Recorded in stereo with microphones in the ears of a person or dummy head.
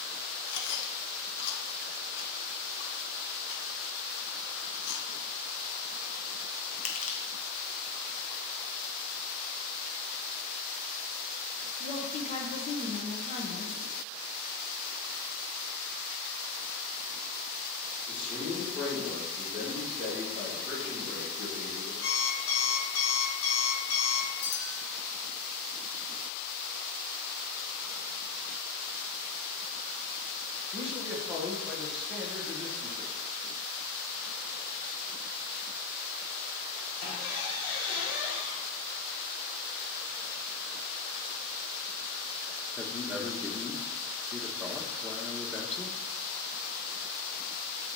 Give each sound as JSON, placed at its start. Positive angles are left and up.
{"t": 0.5, "sound": "chewing", "side_deg": 65, "distance_m": 1.3}
{"t": 6.8, "sound": "crushing", "side_deg": 30, "distance_m": 1.1}
{"t": 11.8, "sound": "a woman speaking", "side_deg": 45, "distance_m": 1.5}
{"t": 18.1, "sound": "a man speaking", "side_deg": -5, "distance_m": 4.0}
{"t": 22.0, "sound": "an alarm clock", "side_deg": 70, "distance_m": 3.0}
{"t": 24.4, "sound": "a bell", "side_deg": 65, "distance_m": 1.8}
{"t": 30.7, "sound": "a man speaking", "side_deg": -5, "distance_m": 1.8}
{"t": 37.0, "sound": "a squeak", "side_deg": 80, "distance_m": 4.0}
{"t": 42.8, "sound": "a man speaking", "side_deg": 5, "distance_m": 1.3}